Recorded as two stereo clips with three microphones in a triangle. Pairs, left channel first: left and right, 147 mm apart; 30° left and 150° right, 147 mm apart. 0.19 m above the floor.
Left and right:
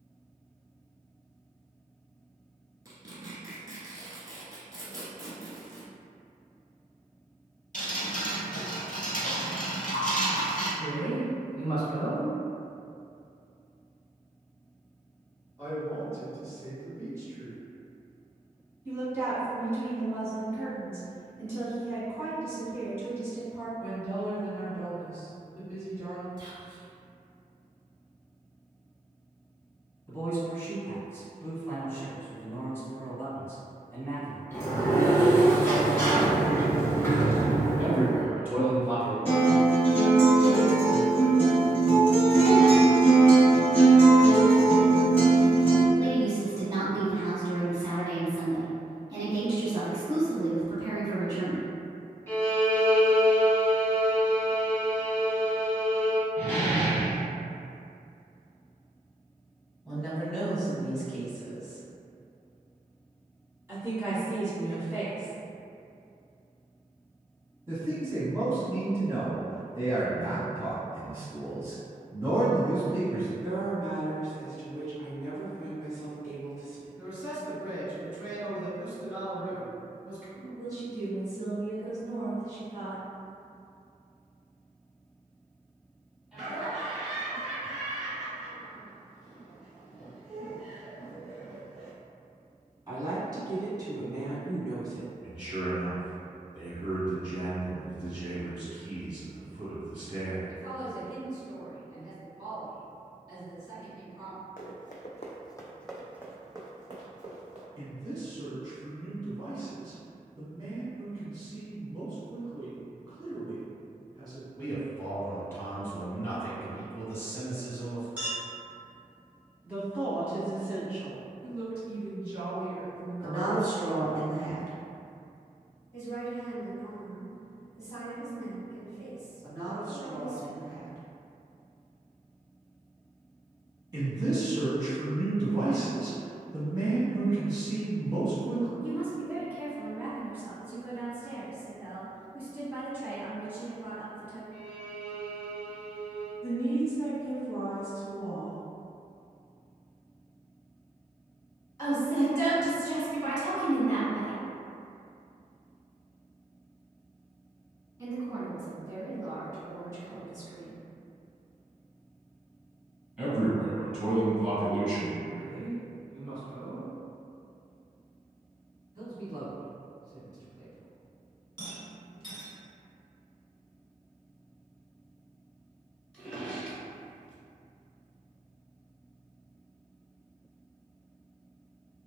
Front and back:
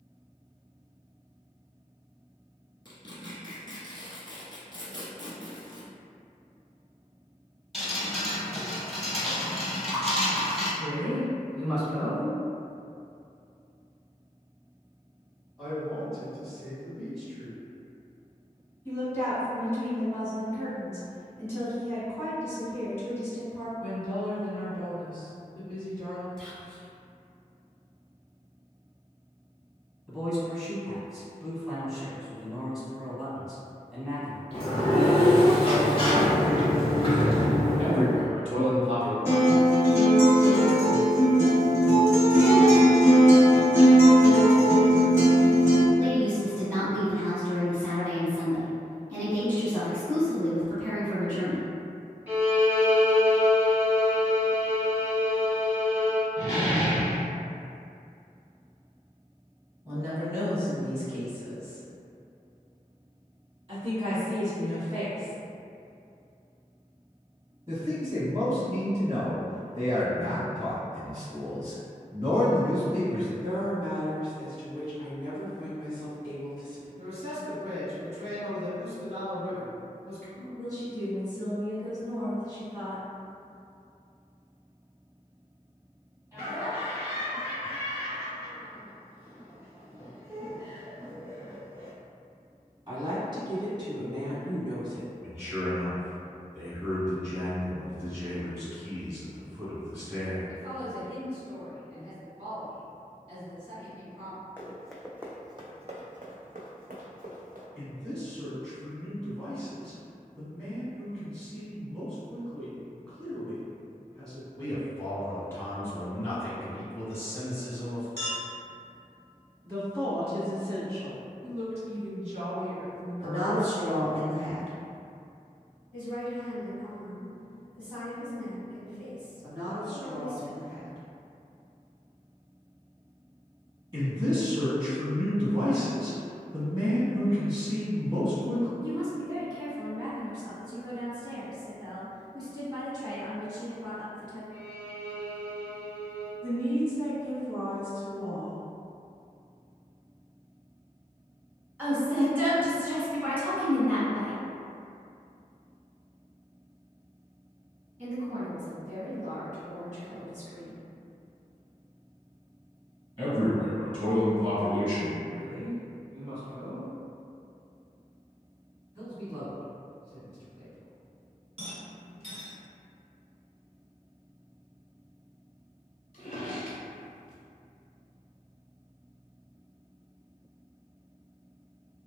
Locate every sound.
2.9 s tearing paper: 30° right, 1.1 m
7.7 s dripping: 120° left, 0.7 m
10.8 s a man speaking: 125° left, 1.2 m
15.6 s a man speaking: 60° right, 1.5 m
18.9 s a woman speaking: 30° right, 1.2 m
23.8 s a woman speaking: 85° right, 1.5 m
26.4 s whispering: 55° right, 1.3 m
30.1 s a man speaking: 125° left, 1.1 m
34.5 s a sliding door: 30° left, 0.7 m
37.8 s a man speaking: 160° right, 1.4 m
39.2 s a guitar: 160° left, 1.9 m
46.0 s a woman speaking: 45° right, 1.6 m
52.3 s a violin: 145° left, 0.8 m
56.4 s a door slam: 40° left, 0.8 m
59.9 s a woman speaking: 170° left, 1.1 m
63.7 s a woman speaking: 155° right, 1.2 m
67.7 s a man speaking: 140° right, 1.2 m
73.4 s a woman speaking: 130° right, 1.4 m
77.0 s a man speaking: 170° right, 1.5 m
80.4 s a woman speaking: 120° right, 1.7 m
86.3 s laughter: 170° right, 1.0 m
92.9 s a woman speaking: 125° right, 1.1 m
95.2 s a man speaking: 55° right, 1.4 m
100.5 s a woman speaking: 145° right, 2.0 m
104.6 s running footsteps: 105° left, 0.7 m; by 107.7 s 135° right, 1.2 m
107.8 s a man speaking: 50° right, 1.6 m
114.6 s a man speaking: 60° left, 1.1 m
118.2 s a clink: 165° right, 1.5 m
119.7 s a woman speaking: 165° right, 1.6 m
121.4 s a woman speaking: 150° right, 2.0 m
123.2 s a woman speaking: 145° right, 1.5 m
125.9 s a woman speaking: 140° left, 1.5 m
129.4 s a woman speaking: 125° right, 1.9 m
133.9 s a man speaking: 130° right, 1.7 m
138.8 s a woman speaking: 155° right, 1.2 m
144.5 s a violin: 75° right, 1.3 m
146.4 s a woman speaking: 70° left, 1.1 m
151.8 s a woman speaking: 145° left, 1.2 m
158.0 s a woman speaking: 155° right, 1.8 m
163.2 s a man speaking: 170° right, 1.9 m
165.3 s a man speaking: 175° left, 1.5 m
168.9 s a man speaking: 115° right, 1.4 m
171.6 s a rattle: 135° right, 1.3 m
176.1 s a drawer: 10° left, 0.9 m